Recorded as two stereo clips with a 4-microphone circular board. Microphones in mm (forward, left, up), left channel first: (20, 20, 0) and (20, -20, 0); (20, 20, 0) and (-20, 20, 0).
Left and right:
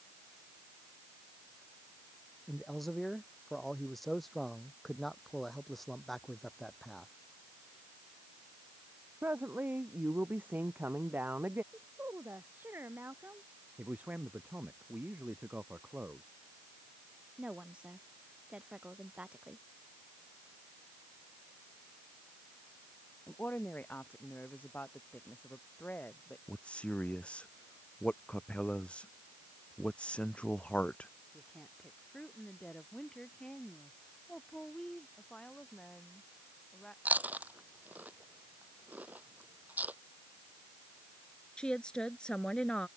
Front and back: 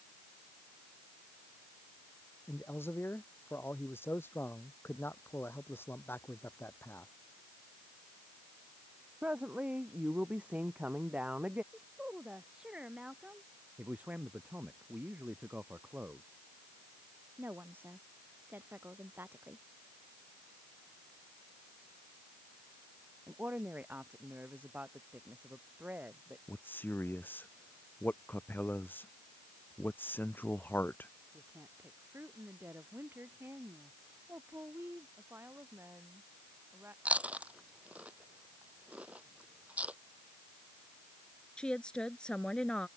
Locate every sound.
2.5 s a man speaking: 5° left
9.2 s a woman speaking: 125° right
11.7 s a woman speaking: 115° right
13.8 s a man speaking: 135° right
17.4 s a woman speaking: 150° right
23.3 s a woman speaking: 130° left
26.5 s a man speaking: 30° left
31.3 s a woman speaking: 160° left
35.2 s a woman speaking: 160° left
37.0 s chewing: 130° right
41.6 s a woman speaking: 45° left